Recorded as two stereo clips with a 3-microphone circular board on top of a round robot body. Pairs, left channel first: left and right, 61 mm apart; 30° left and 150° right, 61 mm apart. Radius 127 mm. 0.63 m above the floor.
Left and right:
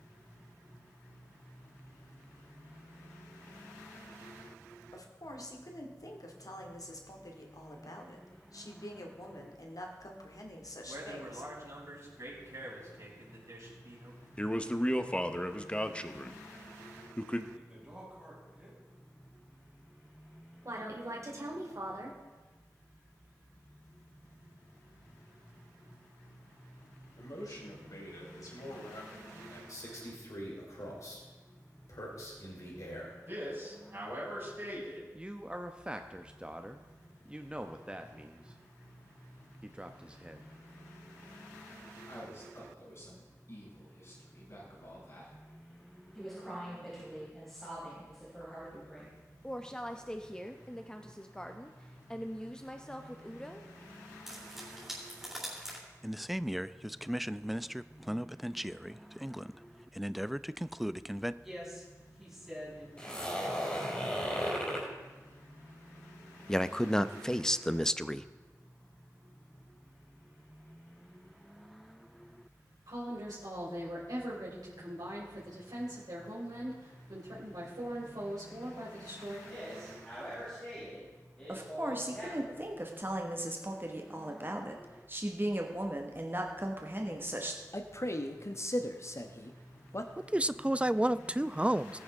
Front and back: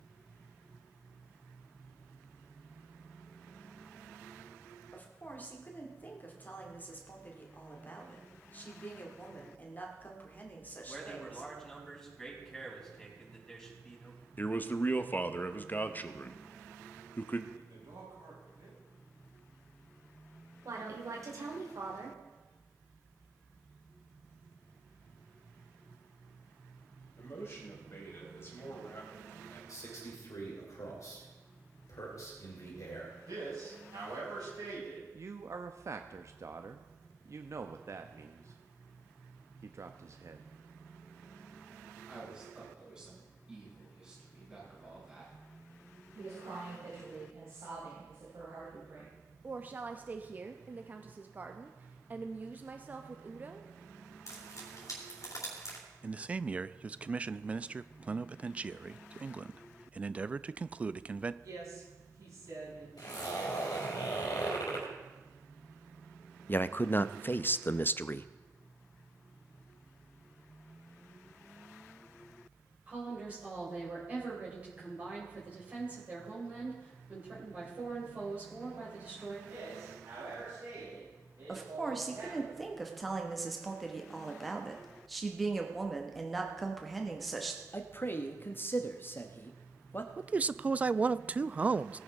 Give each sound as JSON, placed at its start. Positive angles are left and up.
{"t": 4.9, "sound": "a woman speaking", "azimuth_deg": 90, "distance_m": 2.0}
{"t": 10.9, "sound": "a man speaking", "azimuth_deg": -50, "distance_m": 4.5}
{"t": 14.4, "sound": "a man speaking", "azimuth_deg": 40, "distance_m": 1.0}
{"t": 17.6, "sound": "a man speaking", "azimuth_deg": -165, "distance_m": 6.0}
{"t": 20.6, "sound": "a woman speaking", "azimuth_deg": -125, "distance_m": 2.5}
{"t": 27.2, "sound": "a man speaking", "azimuth_deg": 80, "distance_m": 4.0}
{"t": 29.7, "sound": "a man speaking", "azimuth_deg": 60, "distance_m": 3.0}
{"t": 33.3, "sound": "a man speaking", "azimuth_deg": -145, "distance_m": 6.0}
{"t": 35.1, "sound": "a man speaking", "azimuth_deg": -160, "distance_m": 0.8}
{"t": 42.1, "sound": "a man speaking", "azimuth_deg": 135, "distance_m": 6.0}
{"t": 46.1, "sound": "a woman speaking", "azimuth_deg": 175, "distance_m": 5.0}
{"t": 49.4, "sound": "a woman speaking", "azimuth_deg": 165, "distance_m": 0.9}
{"t": 54.3, "sound": "frying", "azimuth_deg": -5, "distance_m": 3.5}
{"t": 56.0, "sound": "a man speaking", "azimuth_deg": -175, "distance_m": 0.5}
{"t": 61.4, "sound": "a woman speaking", "azimuth_deg": -175, "distance_m": 6.5}
{"t": 63.0, "sound": "a zipper", "azimuth_deg": 15, "distance_m": 4.0}
{"t": 66.5, "sound": "a man speaking", "azimuth_deg": 15, "distance_m": 0.6}
{"t": 72.9, "sound": "a woman speaking", "azimuth_deg": -85, "distance_m": 3.5}
{"t": 79.5, "sound": "a man speaking", "azimuth_deg": 165, "distance_m": 6.0}
{"t": 81.5, "sound": "a woman speaking", "azimuth_deg": -60, "distance_m": 1.5}
{"t": 87.7, "sound": "a man speaking", "azimuth_deg": 75, "distance_m": 1.0}
{"t": 90.2, "sound": "a man speaking", "azimuth_deg": -130, "distance_m": 0.5}